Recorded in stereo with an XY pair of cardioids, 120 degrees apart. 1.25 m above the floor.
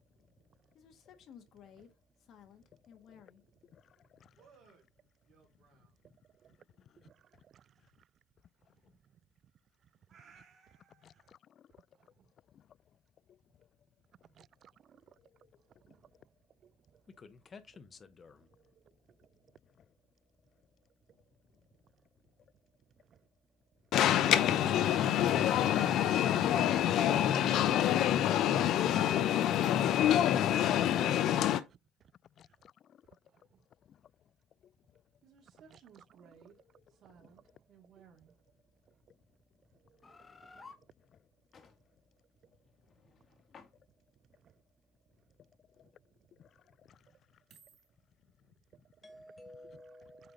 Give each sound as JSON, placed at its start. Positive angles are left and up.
{"t": 0.8, "sound": "a woman speaking", "azimuth_deg": 60, "distance_m": 1.5}
{"t": 4.4, "sound": "a man speaking", "azimuth_deg": -70, "distance_m": 3.0}
{"t": 10.1, "sound": "a cat meowing", "azimuth_deg": -55, "distance_m": 1.9}
{"t": 17.1, "sound": "a man speaking", "azimuth_deg": 30, "distance_m": 1.0}
{"t": 23.9, "sound": "an alarm", "azimuth_deg": 65, "distance_m": 0.7}
{"t": 35.2, "sound": "a woman speaking", "azimuth_deg": -65, "distance_m": 2.5}
{"t": 40.0, "sound": "a bird", "azimuth_deg": 25, "distance_m": 1.2}
{"t": 41.5, "sound": "a drawer", "azimuth_deg": 40, "distance_m": 1.5}
{"t": 47.5, "sound": "a dropped coin", "azimuth_deg": -65, "distance_m": 3.5}
{"t": 49.0, "sound": "a doorbell", "azimuth_deg": 15, "distance_m": 1.7}